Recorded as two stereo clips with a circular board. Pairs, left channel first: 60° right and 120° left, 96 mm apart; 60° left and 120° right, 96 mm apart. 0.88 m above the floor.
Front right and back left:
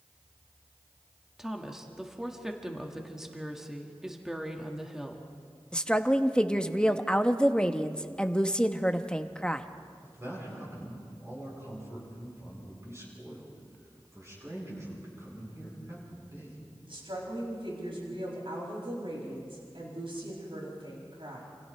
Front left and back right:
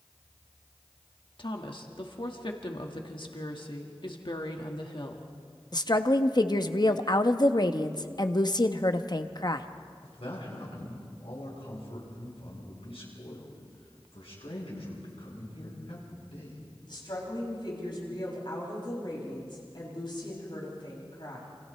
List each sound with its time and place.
1.4 s a woman speaking: 35° left, 1.7 m
5.7 s a woman speaking: 20° left, 0.9 m
10.0 s a man speaking: 60° left, 9.5 m
16.9 s a woman speaking: 95° left, 6.5 m